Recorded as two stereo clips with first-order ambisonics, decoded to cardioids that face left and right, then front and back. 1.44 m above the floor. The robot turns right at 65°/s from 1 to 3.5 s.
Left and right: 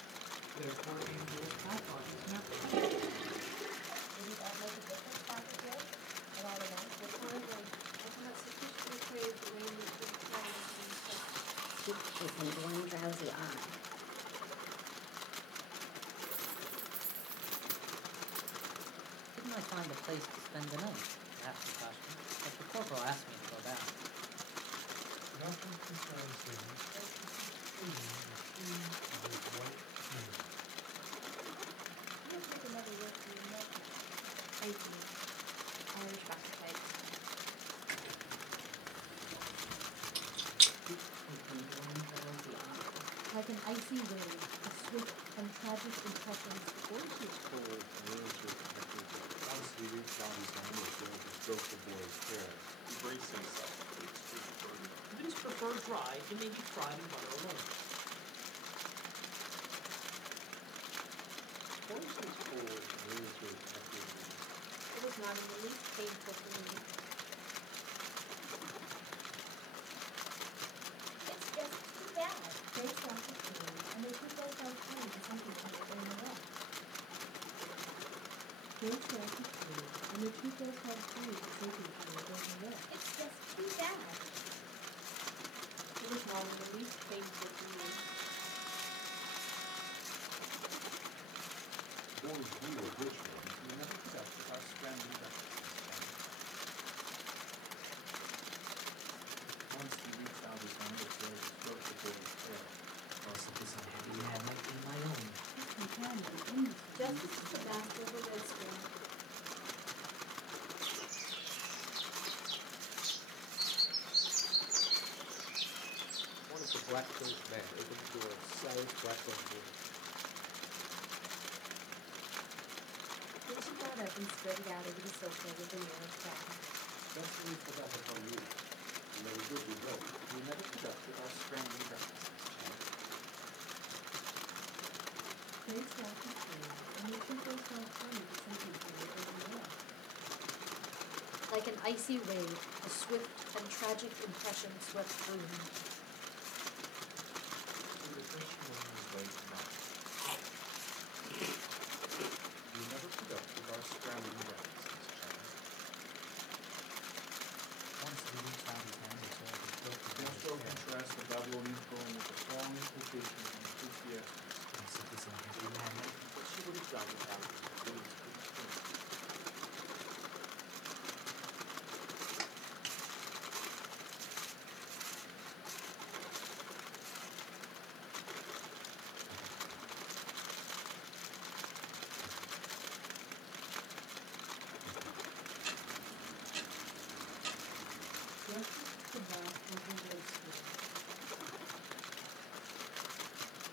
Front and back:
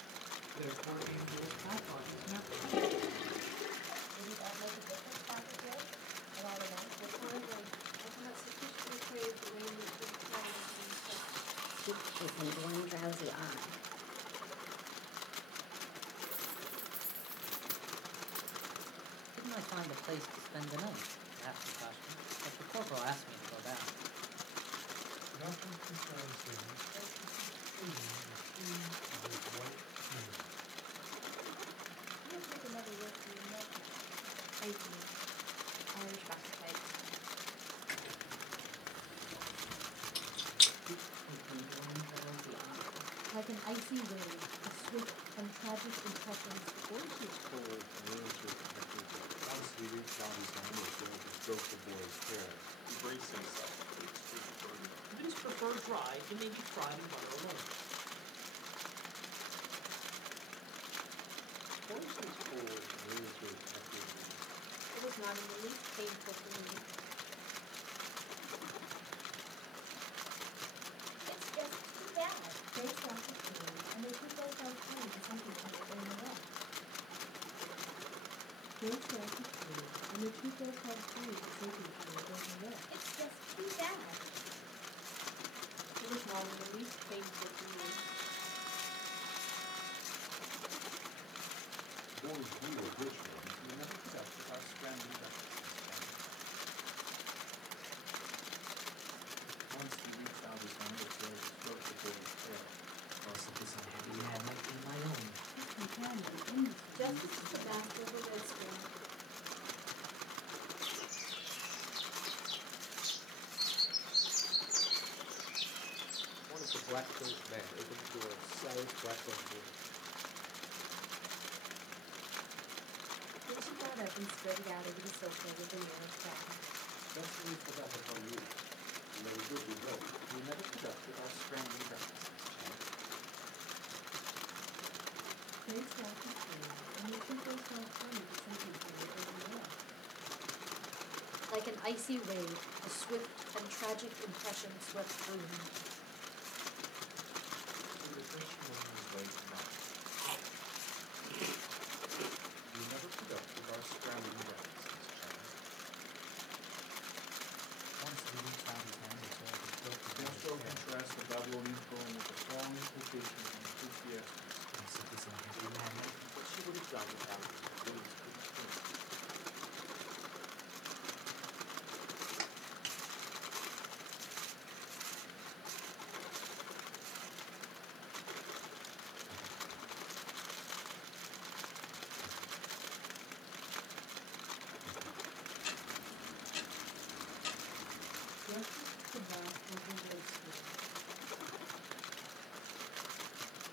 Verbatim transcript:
There's fourteen little spot pockets now. Maybe I'd like a different pocket here. And all of them. That's why I'm going. I'm not sufficiently afraid the rain is going to fall into these places. Sheep is an one drowsy eye. Couldn't I find a place to spend the night? Asked the Coshman, but the corporal asked me to go down. Nothing concerns him except to see the scene of his white skin. I'll take another look at your milk. Thank you. Irish basket cakes. Like an icy wave, a swift and tragic impression before she is cold. Honestly, reached down his hand and stroked the boy's hair. He braced himself for the extreme burden. If it is preferred dry, it may be fried in butter alone. Poison's cold means with effort. It was not in the least painful for me. It's just too bad. They stopped the food, and they put those out food to something else in the way. They started to food, and they keep those hard food to take each other in the way. It's just too bad. It was not in the least painful to me. Boys grew of Richmond, you never accept without scrambling breakfast. Once he reached out his hand and stroked the boy's hair. Also, this unhappy lad might be my own. Just as the master of a red stone. One of the black-coat men opened the door of Sally's black-coat room. She got up and spread it out over the sofa with the nearest fan. Just when you forgot about you. You made a good result. You never conduct without scrambling breakfast. They start to food, and they think those hard food to something for you over the way. Like an icy wave, a swift and tragic impression swept through him. To the French woman's late night. You never conduct with our scrambling breakfast, child. Once he reached out his hand and saw his book, the also contrast the Babylonian throne with the strong implications and enthusiasm. What she would have done without his words could explain. Just the back of the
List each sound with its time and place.
0.6 s a man speaking: 170° left, 1.4 m; by 2.4 s 100° right, 1.4 m
2.5 s a toilet flushing: 75° right, 0.6 m; by 4.1 s 10° right, 0.6 m
4.2 s a woman speaking: 160° right, 1.4 m
7.2 s a woman speaking: 70° right, 2 m
10.3 s dripping: 140° right, 1.8 m
11.8 s a woman speaking: 50° left, 0.5 m
16.2 s keys jangling: 100° right, 0.9 m
19.4 s a man speaking: 140° right, 0.6 m
25.3 s a man speaking: 70° right, 3.5 m
32.2 s a woman speaking: 105° right, 0.8 m
34.6 s a woman speaking: 105° right, 0.9 m
37.9 s chewing: 65° right, 3 m
40.9 s a woman speaking: 155° right, 1.0 m
43.3 s a woman speaking: 120° right, 0.9 m
46.9 s a man speaking: 65° right, 0.6 m
49.4 s a man speaking: 55° right, 1.1 m
52.9 s a man speaking: 50° right, 1.6 m
55.1 s a man speaking: 160° right, 0.9 m
61.9 s a man speaking: 130° right, 1.1 m
64.9 s a woman speaking: 50° right, 0.9 m
71.3 s a woman speaking: 160° right, 1.3 m
72.8 s a woman speaking: 75° right, 3 m
78.8 s a woman speaking: 85° right, 1.2 m
82.9 s a woman speaking: 90° right, 1.6 m
86.0 s a woman speaking: 55° right, 2.5 m
87.8 s a trumpet: 50° right, 3 m
92.2 s a man speaking: 65° right, 2.5 m
93.6 s a man speaking: 95° right, 1.9 m
99.7 s a man speaking: 75° right, 1.4 m
103.2 s a man speaking: 90° right, 1.8 m
105.6 s a woman speaking: 40° right, 2.5 m
107.0 s a woman speaking: 155° right, 1.2 m
110.8 s a bird: 65° right, 3.5 m
116.5 s a man speaking: 70° left, 0.5 m
123.5 s a woman speaking: 170° right, 0.8 m
127.1 s a man speaking: 80° right, 1.7 m
130.3 s a man speaking: 50° right, 2.5 m
135.7 s a woman speaking: 120° right, 1.1 m
141.5 s a woman speaking: 95° left, 0.6 m
147.9 s a man speaking: 85° right, 2 m
150.2 s chewing: 165° left, 0.7 m
152.7 s a man speaking: 165° right, 1.0 m
158.0 s a man speaking: 55° left, 0.7 m
160.2 s a man speaking: 35° right, 2 m
164.8 s a man speaking: 155° right, 1.1 m
166.3 s a man speaking: 40° right, 0.9 m
172.4 s a clap: 150° right, 1.0 m
179.3 s a cupboard door: 105° right, 0.8 m
185.6 s ticking: 40° right, 0.6 m
188.4 s a woman speaking: 80° right, 3 m